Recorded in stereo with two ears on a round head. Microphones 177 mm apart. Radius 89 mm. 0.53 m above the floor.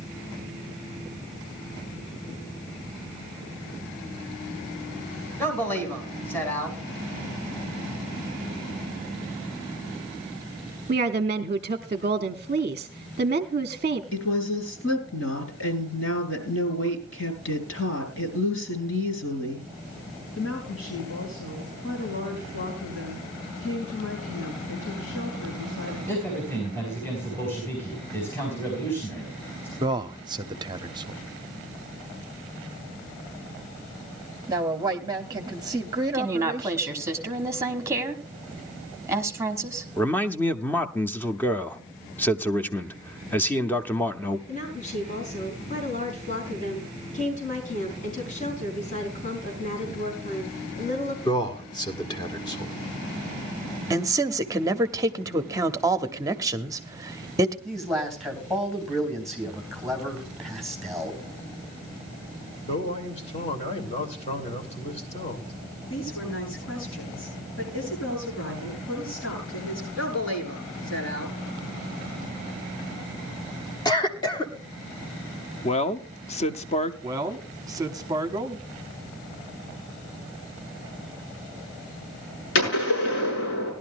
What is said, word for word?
Don't believe him, said Al. We are the men who took the golden fleece, the men whose fame... It was a slip knot, and now that no weight kept it taut, it loosened easily. The mountain sheep also, quite a large flock of them, came to my camp and took shelter beside... If everything that is against the Bolsheviki is counter-revolutionary. Wrong, said the tattered soldier. Now a white man can conceive great Can you not place your sister in the same care? Asked Francis. Reminds me of Martin's little girl, said Sir Richmond, as he and Doctor Martineau... The mountain sheep also, quite a large flock of them, came to my camp and took shelter beside a clump of matted dwarf pine, a little of... Wrong, said the tattered soldier. And since it can never take into account all the connections, it... These last have all the brilliancy of a clever pastel. Though I am strong, I am not strong enough to lift stones. These were nice questions, but Isabel's arrival put a stop to his... Don't believe him, said Al. Well, said Spark. Well, said Spargo.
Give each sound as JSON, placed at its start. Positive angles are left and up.
{"t": 5.4, "sound": "a man speaking", "side_deg": 10, "distance_m": 3.5}
{"t": 10.9, "sound": "a woman speaking", "side_deg": -35, "distance_m": 0.9}
{"t": 14.1, "sound": "a woman speaking", "side_deg": 70, "distance_m": 4.5}
{"t": 20.4, "sound": "a woman speaking", "side_deg": 75, "distance_m": 4.5}
{"t": 26.1, "sound": "a man speaking", "side_deg": 10, "distance_m": 4.5}
{"t": 29.8, "sound": "a man speaking", "side_deg": -20, "distance_m": 0.7}
{"t": 34.5, "sound": "a woman speaking", "side_deg": -20, "distance_m": 0.9}
{"t": 36.1, "sound": "a woman speaking", "side_deg": -15, "distance_m": 1.3}
{"t": 40.0, "sound": "a man speaking", "side_deg": 10, "distance_m": 0.7}
{"t": 44.5, "sound": "a woman speaking", "side_deg": 40, "distance_m": 5.0}
{"t": 51.2, "sound": "a man speaking", "side_deg": 25, "distance_m": 1.8}
{"t": 53.9, "sound": "a man speaking", "side_deg": -20, "distance_m": 0.8}
{"t": 57.6, "sound": "a man speaking", "side_deg": 0, "distance_m": 3.5}
{"t": 62.7, "sound": "a man speaking", "side_deg": 35, "distance_m": 2.5}
{"t": 65.9, "sound": "a woman speaking", "side_deg": 75, "distance_m": 8.5}
{"t": 70.0, "sound": "a man speaking", "side_deg": 80, "distance_m": 6.5}
{"t": 73.8, "sound": "a cough", "side_deg": 20, "distance_m": 1.3}
{"t": 75.6, "sound": "a man speaking", "side_deg": 30, "distance_m": 0.7}
{"t": 77.0, "sound": "a man speaking", "side_deg": -20, "distance_m": 1.2}
{"t": 82.5, "sound": "a gunshot", "side_deg": 65, "distance_m": 6.0}